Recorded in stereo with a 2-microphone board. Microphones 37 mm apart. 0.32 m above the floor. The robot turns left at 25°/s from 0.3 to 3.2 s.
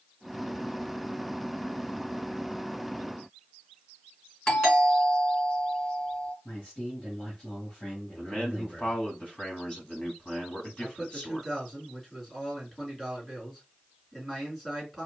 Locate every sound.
4.5 s a doorbell: 25° left (ahead or behind), 3.5 m
6.5 s a man speaking: 25° left (ahead or behind), 2 m
8.1 s a man speaking: 25° left (ahead or behind), 2.5 m
10.8 s a man speaking: 5° left (ahead or behind), 3.5 m